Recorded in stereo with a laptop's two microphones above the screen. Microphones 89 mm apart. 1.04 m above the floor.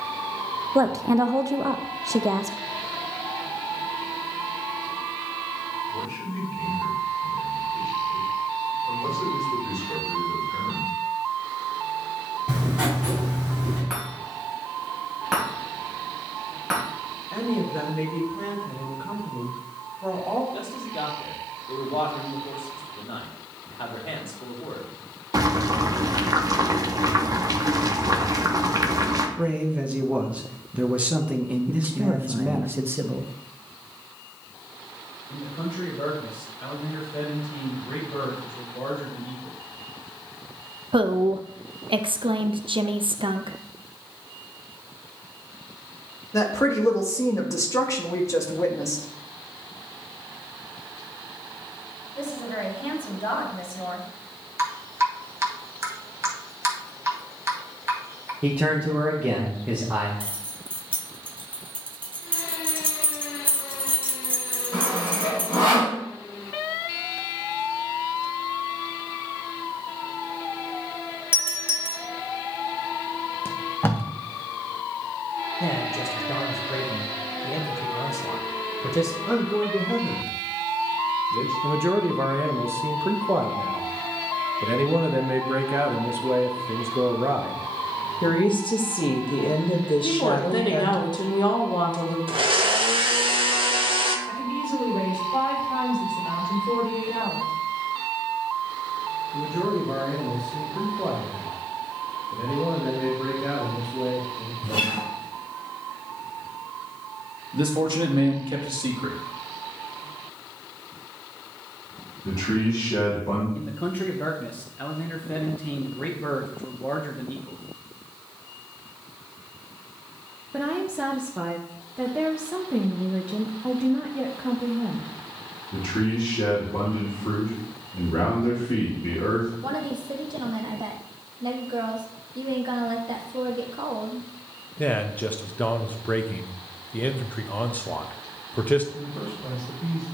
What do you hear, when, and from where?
0.8 s a woman speaking: 40° right (ahead or behind), 0.6 m
5.9 s a man speaking: 40° left (ahead or behind), 3.5 m
12.5 s writing: 10° right (ahead or behind), 3 m
13.9 s a chime: 5° right (ahead or behind), 3 m
17.3 s a woman speaking: 25° left (ahead or behind), 1.7 m
20.5 s a man speaking: 75° left (ahead or behind), 1.9 m
25.3 s boiling: 45° right (ahead or behind), 0.6 m
29.4 s a man speaking: 15° right (ahead or behind), 0.8 m
31.7 s a man speaking: 25° right (ahead or behind), 0.9 m
35.3 s a man speaking: 50° left (ahead or behind), 4 m
40.9 s a woman speaking: 75° right (ahead or behind), 0.6 m
46.3 s a woman speaking: 35° left (ahead or behind), 1.0 m
52.1 s a woman speaking: 75° left (ahead or behind), 2.5 m
54.6 s dripping: 30° right (ahead or behind), 1.2 m
58.4 s a man speaking: 15° right (ahead or behind), 1.0 m
60.2 s keys jangling: 75° right (ahead or behind), 0.8 m
64.7 s sawing: 55° left (ahead or behind), 3 m
71.3 s a doorbell: 25° left (ahead or behind), 1.9 m
73.5 s tape being pulled: 25° left (ahead or behind), 0.7 m
75.6 s a man speaking: 35° left (ahead or behind), 1.3 m
79.3 s a man speaking: 20° left (ahead or behind), 1.0 m
81.6 s a man speaking: 25° right (ahead or behind), 0.8 m
88.2 s a woman speaking: 70° left (ahead or behind), 1.1 m
90.0 s a woman speaking: 55° left (ahead or behind), 1.0 m
92.3 s a blender: 85° right, 0.8 m
94.3 s a woman speaking: 60° left (ahead or behind), 3 m
99.3 s a man speaking: 10° left (ahead or behind), 1.1 m
104.6 s a guitar: 65° left (ahead or behind), 3 m
107.5 s a man speaking: 65° right (ahead or behind), 1.7 m
112.2 s a man speaking: 45° left (ahead or behind), 2.5 m
113.5 s a man speaking: 20° left (ahead or behind), 0.8 m
120.5 s a woman speaking: 15° right (ahead or behind), 0.8 m
125.7 s a man speaking: 70° left (ahead or behind), 1.9 m
129.6 s a woman speaking: 55° right (ahead or behind), 1.1 m
134.8 s a man speaking: 20° left (ahead or behind), 0.8 m
138.9 s a man speaking: 25° left (ahead or behind), 1.4 m